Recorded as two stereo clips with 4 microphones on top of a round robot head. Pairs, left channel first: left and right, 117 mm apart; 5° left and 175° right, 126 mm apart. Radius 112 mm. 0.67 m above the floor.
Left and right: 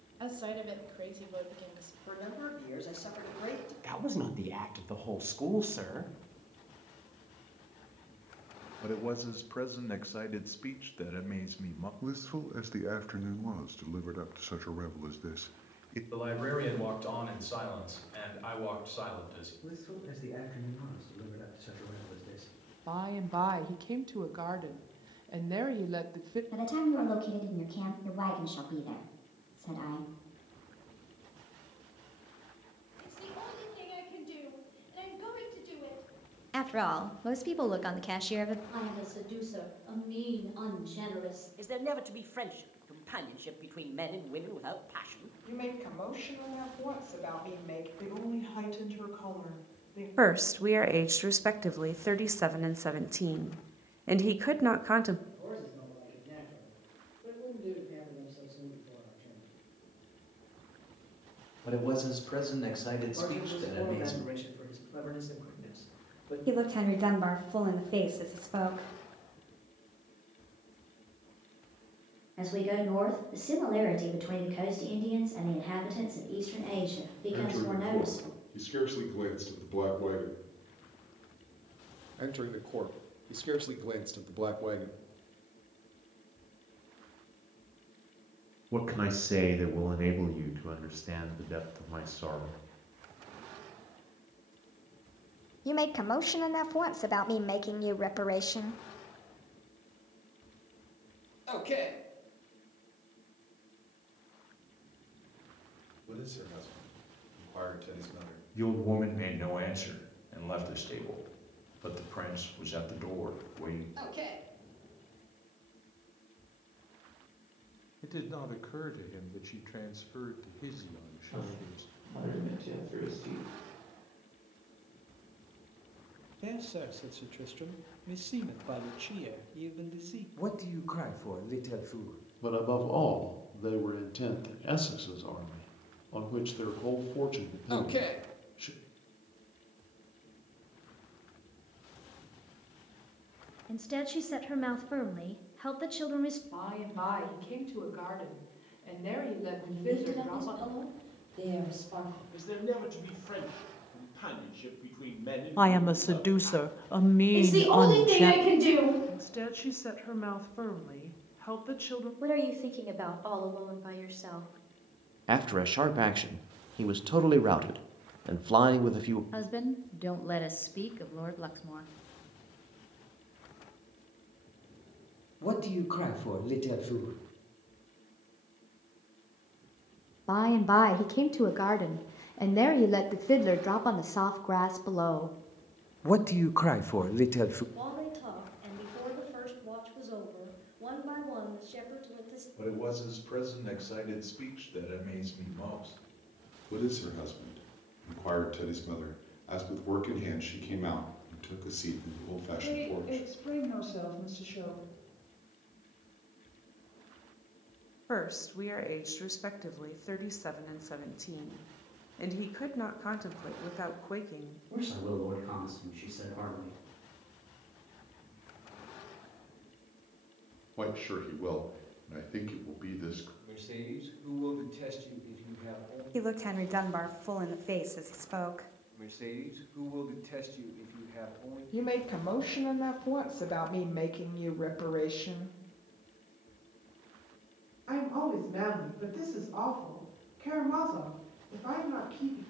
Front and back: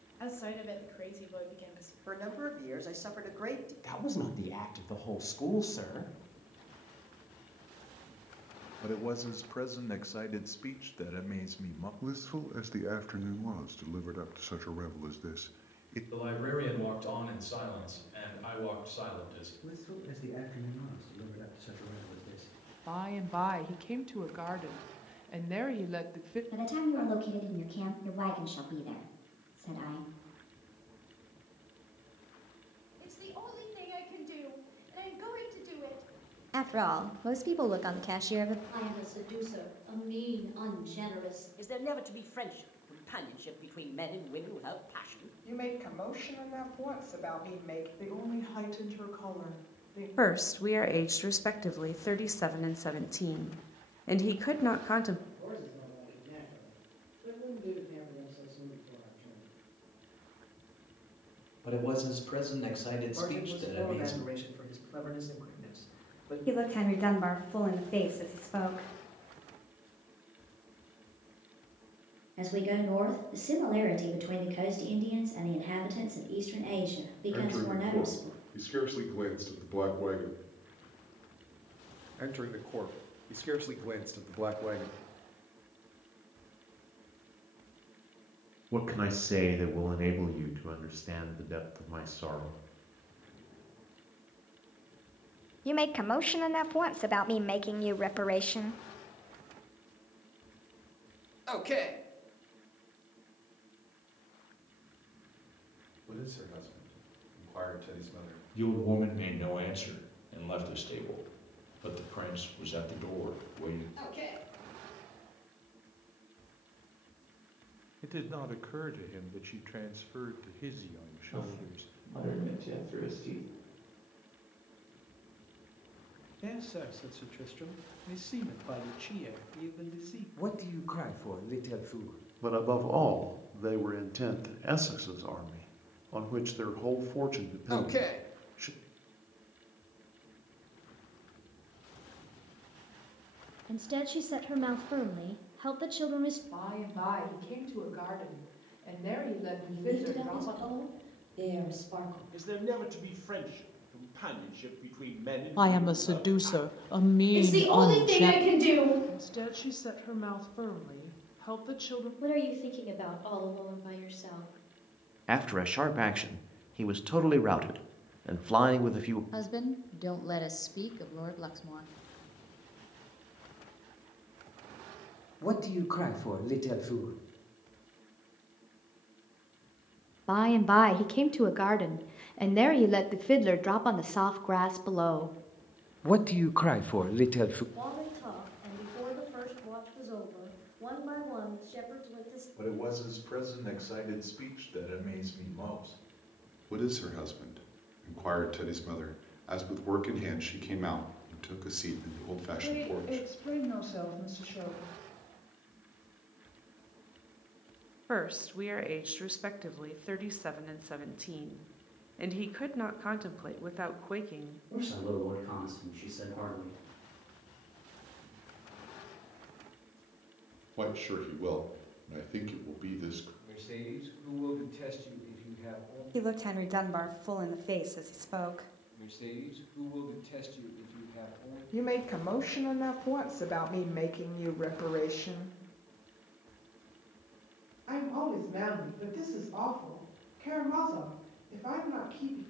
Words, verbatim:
Outside of it, the crazy boy begins. For a number of years, I suffered a great... That was not the act of the whole school, sir. But it was his present excited speech that amazed me. Blissful as the afternoon was delivered up to such a revel as this, it... The librarian walked on in silence, and I walked silent as... Blissful as the afternoon was delivered up to such a revel as this. By and by, he came to a garden, and there he led the fit... By the time you are located in your camp, your wagon shall be there, said I. It's the only thing I can do, and I'm going to do it. After all, most people look on the cashier of a... I am a seducer, a mean, ungenerous... Is there never to be friendship, companionship between men and women without passion? You made commotion enough once about me make... They only heightened her color. They... First, we are aged respectively thirty-seven and seventeen, and he could not contemplate... Yours is not like it naturally, but it wouldn't do to pamper them so soon before opportunity. But it was his present excited speech that amazed me. For his cleverness and quickness. But he looked Henry Dunbar full in the face as he spoke. As we go north, the similarity between the coast Indians and the inhabitants of eastern Asia becomes more noticeable. He scarcely glanced at the black wagon. Entering the court, he scarcely glanced at the black wagon. What can I say that will enable you to understand the depth of my sorrow? You made commotion enough once about me making you reparation. Okay. What is her husband? Inquired Teddy's mother. The old woman made no answer and left the stable, but the prince was at the door, waiting. Okay. It did not occur to him that she transferred to his young shoulders. After his teeth. Yes, sir, said Sir Tristram. I see me by Lucia, even the sea. What do you cry for, little fool? But above all, they were intent that Essex's army, on which their whole fortune depended. Okay. Should... Instead, she set her mouth firmly, held the children with... By and by, he came to a garden, and there he let the fiddler drop his pole. There sparkled. Is there never to be friendship, companionship between men and... I am a seducer, a mean... It's the only thing I can do. Instead, she set her mouth firmly, held the children... What are you thinking about, all alone by yourself? After a sharp action, he was totally routed, and flying with a few... Husband, don't let us speak of Lord Luxmore. What do you cry for, little fool? By and by, he came to a garden, and there he let the fiddler drop on the soft grass below. What do you cry for, little fool? While they talked, and before the first watch was over, one by one the shepherds went to sleep. But it was his present excited speech that amazed me most. What is her husband? Inquired Teddy's mother, as with work in hand she came out and took a seat in the old-fashioned porch. Explain yourself, Mister Sherwood. First, we are aged respectively thirty-seven and seventeen, and he could not contemplate without quaking. Where's our little Lord Constance? She said heartily. Quite sure he will, and I think it will be this... Mercedes, who will detest you if you have all... He looked Henry Dunbar full in the face as he spoke. Mercedes, who will detest you if you have only... You made commotion enough once about me making you reparation. I'm always manly, but this is awful. Karamazov, if I am not keeping...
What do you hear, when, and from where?
0.2 s a woman speaking: 60° right, 1.2 m
2.1 s a man speaking: 115° left, 1.4 m
3.8 s a woman speaking: 35° right, 1.0 m
8.8 s a man speaking: 45° left, 0.6 m
12.0 s a man speaking: 135° right, 0.5 m
16.1 s a man speaking: 15° left, 3.5 m
19.6 s a man speaking: 30° left, 2.0 m
22.9 s a woman speaking: 100° right, 0.6 m
26.5 s a woman speaking: 45° left, 3 m
33.0 s a woman speaking: 120° left, 2 m
36.5 s a woman speaking: 175° left, 0.7 m
38.7 s a woman speaking: 150° right, 2.5 m
41.6 s a man speaking: 45° right, 0.8 m
45.4 s a woman speaking: 70° left, 4 m
48.0 s a woman speaking: 65° left, 2.5 m
50.2 s a woman speaking: 40° right, 0.5 m
55.3 s a man speaking: 150° right, 3.5 m
61.6 s a man speaking: 40° left, 2.5 m
63.1 s a man speaking: 70° left, 2.5 m
66.5 s a woman speaking: 70° right, 0.9 m
72.4 s a woman speaking: 175° right, 1.2 m
77.3 s a man speaking: 80° left, 3 m
82.2 s a man speaking: 110° right, 0.8 m
88.7 s a man speaking: 130° right, 0.8 m
95.7 s a woman speaking: 75° left, 0.5 m
101.5 s a man speaking: 95° left, 1.4 m
106.1 s a man speaking: 100° right, 2.5 m
108.5 s a man speaking: 30° left, 1.8 m
114.0 s a man speaking: 40° right, 2 m
118.0 s a man speaking: 125° left, 0.8 m
121.3 s a woman speaking: 105° right, 2 m
126.4 s a man speaking: 80° right, 0.9 m
130.4 s a man speaking: 55° left, 0.9 m
132.4 s a man speaking: 115° left, 1.0 m
137.7 s a man speaking: 60° left, 1.0 m
143.7 s a woman speaking: 170° left, 0.5 m
146.5 s a woman speaking: 60° left, 2.5 m
149.6 s a woman speaking: 135° right, 2 m
152.3 s a man speaking: 130° left, 1.1 m
155.6 s a woman speaking: 30° left, 0.5 m
157.3 s a woman speaking: 155° right, 4 m
159.1 s a woman speaking: 30° left, 0.9 m
162.2 s a woman speaking: 25° right, 1.3 m
165.3 s a man speaking: 100° right, 0.6 m
169.3 s a woman speaking: 30° left, 0.7 m
175.4 s a man speaking: 65° left, 1.2 m
180.3 s a woman speaking: 80° left, 0.5 m
186.0 s a man speaking: 65° left, 0.5 m
187.8 s a woman speaking: 105° right, 1.4 m
192.6 s a man speaking: 70° left, 1.8 m
196.7 s a man speaking: 100° left, 1.7 m
202.6 s a woman speaking: 75° left, 3.5 m
208.1 s a woman speaking: 110° left, 0.8 m
214.7 s a man speaking: 120° right, 3 m
220.8 s a man speaking: 165° left, 1.0 m
223.4 s a man speaking: 80° right, 2.5 m
226.1 s a woman speaking: 145° right, 0.7 m
228.9 s a man speaking: 25° right, 1.3 m
231.7 s a woman speaking: 60° left, 0.8 m
237.9 s a woman speaking: 130° right, 3 m